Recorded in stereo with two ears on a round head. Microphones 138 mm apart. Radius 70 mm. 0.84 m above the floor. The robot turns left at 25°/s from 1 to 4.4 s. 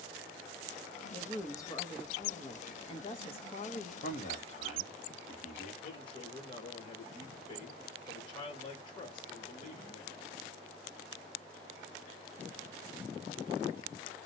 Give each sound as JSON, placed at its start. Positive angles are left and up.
{"t": 1.1, "sound": "a woman speaking", "azimuth_deg": 160, "distance_m": 0.7}
{"t": 4.0, "sound": "a man speaking", "side_deg": 55, "distance_m": 1.0}
{"t": 5.8, "sound": "a man speaking", "side_deg": 35, "distance_m": 1.0}